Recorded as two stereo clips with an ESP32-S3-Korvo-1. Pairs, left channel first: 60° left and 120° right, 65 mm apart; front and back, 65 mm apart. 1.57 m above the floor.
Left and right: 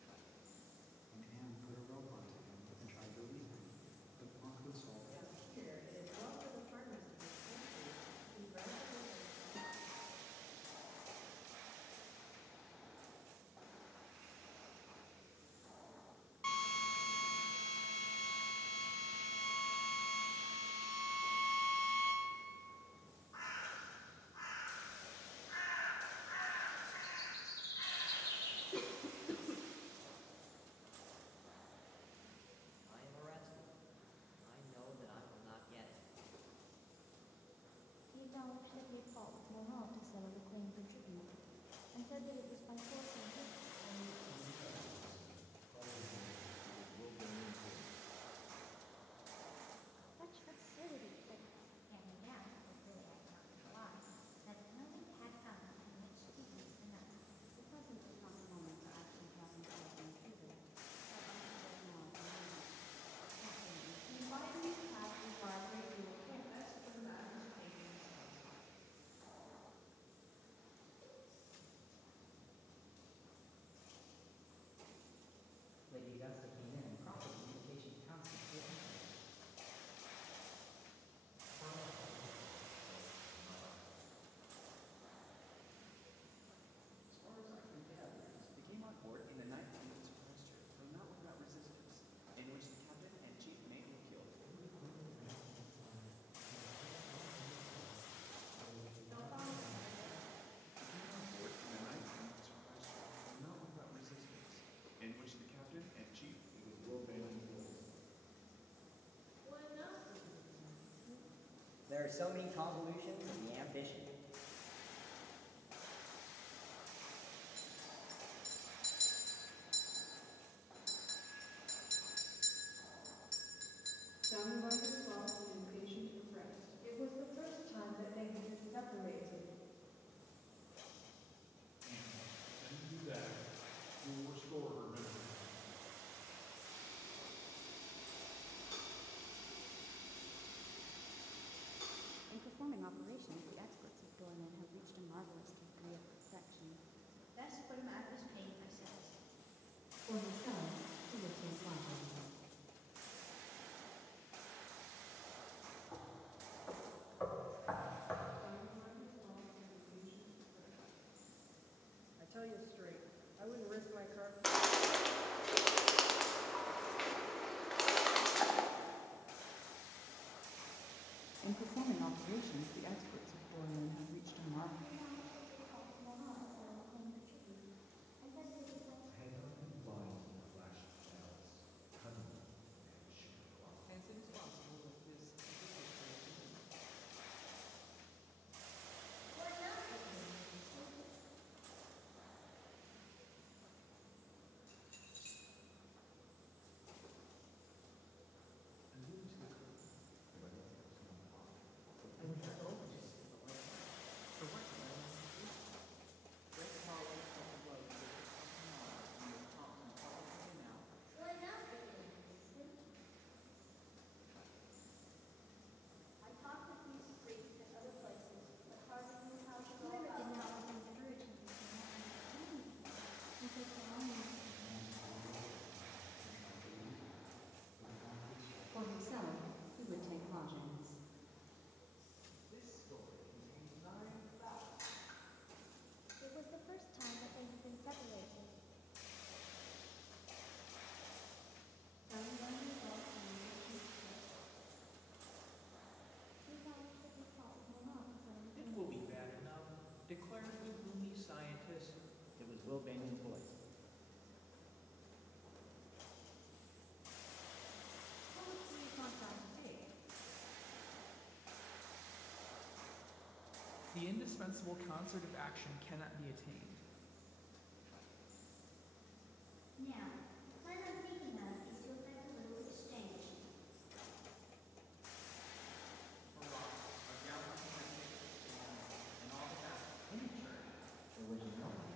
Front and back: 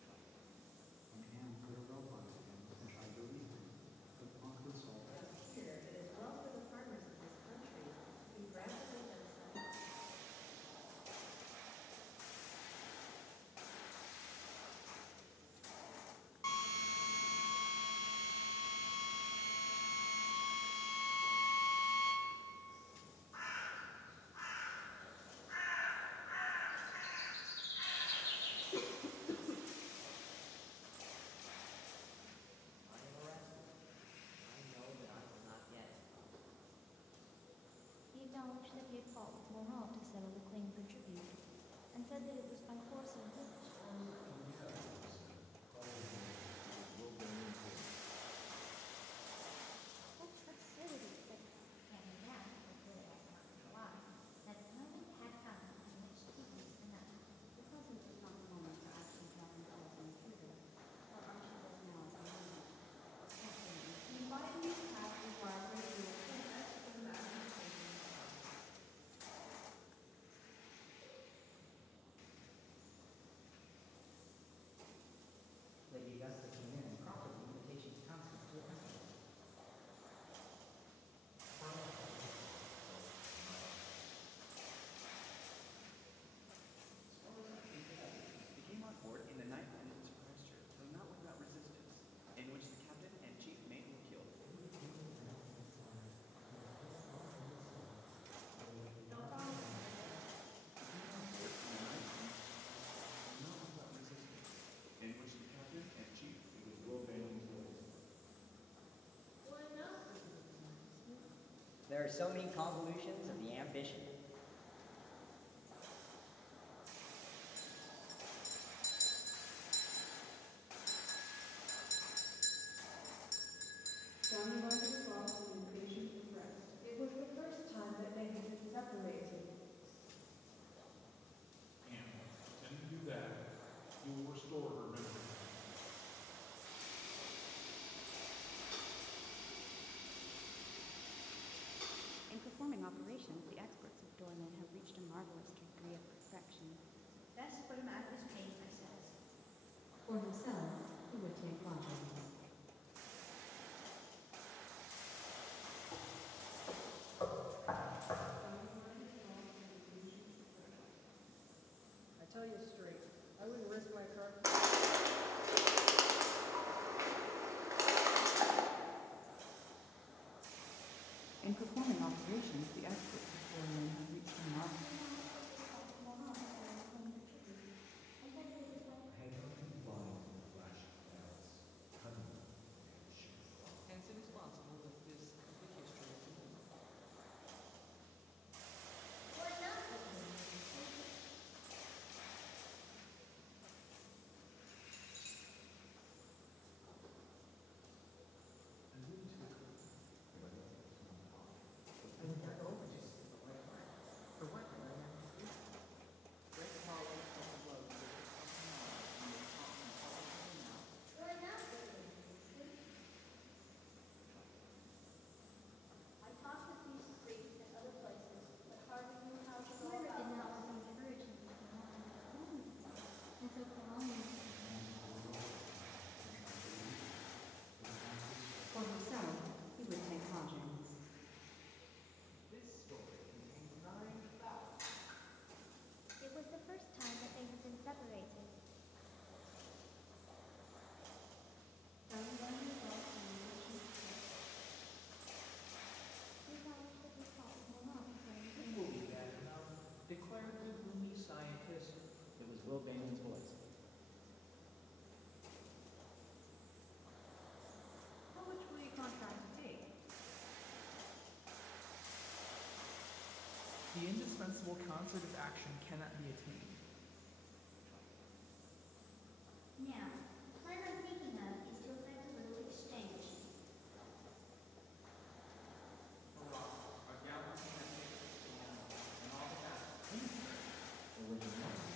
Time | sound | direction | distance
1.1 | a man speaking | 135° left | 1.5 m
5.1 | a woman speaking | 60° right | 2.5 m
9.6 | a guitar | 40° right | 2.5 m
16.4 | a drill | 15° right | 1.2 m
23.3 | a bird | 40° left | 1.0 m
28.7 | a cough | 10° right | 0.5 m
32.7 | a man speaking | 140° left | 1.1 m
38.1 | a woman speaking | 85° left | 0.7 m
43.5 | a man speaking | 75° left | 3.5 m
46.6 | a man speaking | 45° left | 1.0 m
50.2 | a woman speaking | 140° left | 0.5 m
51.9 | a woman speaking | 20° left | 1.6 m
57.6 | a woman speaking | 10° left | 1.2 m
64.1 | a woman speaking | 125° left | 1.8 m
66.5 | a woman speaking | 70° left | 3 m
71.0 | a cowbell | 110° left | 2 m
75.9 | a man speaking | 120° left | 1.1 m
81.5 | a man speaking | 85° right | 2.5 m
87.0 | a man speaking | straight behind | 3.5 m
88.6 | a man speaking | 120° right | 0.9 m
94.4 | a man speaking | 165° right | 3 m
99.1 | a woman speaking | 130° right | 1.3 m
100.8 | a man speaking | 155° left | 1.1 m
106.5 | a man speaking | 120° right | 1.5 m
109.4 | a woman speaking | 50° right | 1.2 m
111.9 | a man speaking | 75° right | 0.9 m
117.6 | a clink | 15° right | 2.5 m
124.3 | a woman speaking | 165° left | 3 m
126.8 | a woman speaking | 15° left | 1.8 m
131.8 | a man speaking | 55° right | 1.8 m
136.6 | a camera shutter | 70° left | 3 m
142.3 | a woman speaking | 110° right | 0.5 m
147.4 | a woman speaking | 120° right | 1.4 m
150.1 | a woman speaking | 10° right | 2.5 m
155.9 | knocking | 5° right | 1.5 m
158.4 | a woman speaking | 175° left | 3.5 m
162.2 | a woman speaking | 165° right | 0.8 m
164.4 | a bird | 145° left | 0.6 m
171.4 | a woman speaking | 40° left | 0.7 m
174.8 | a woman speaking | 165° right | 2 m
179.1 | a man speaking | 175° left | 3 m
183.9 | a man speaking | 95° left | 0.9 m
189.3 | a woman speaking | 85° right | 2.5 m
194.7 | keys jangling | 15° left | 1.1 m
198.9 | a man speaking | 10° right | 1.0 m
202.2 | a man speaking | 25° left | 0.9 m
206.6 | a woman speaking | 150° right | 0.8 m
211.2 | a woman speaking | 150° left | 3.5 m
216.2 | a woman speaking | 70° right | 1.7 m
219.8 | a woman speaking | 120° right | 1.0 m
224.4 | a man speaking | 45° left | 3.5 m
228.7 | a woman speaking | 115° right | 1.4 m
232.5 | a man speaking | 60° left | 2.5 m
234.8 | a camera shutter | 40° left | 3 m
236.2 | a woman speaking | 70° left | 0.6 m
242.1 | a woman speaking | 95° left | 2.5 m
246.5 | a woman speaking | 70° right | 0.8 m
248.6 | a man speaking | 25° right | 1.5 m
252.4 | a man speaking | 175° right | 0.7 m
258.4 | a woman speaking | 50° left | 1.1 m
263.9 | a man speaking | 125° left | 0.6 m
269.8 | a woman speaking | 120° left | 2 m
276.4 | a woman speaking | 10° right | 1.6 m
280.1 | a man speaking | 135° left | 1.4 m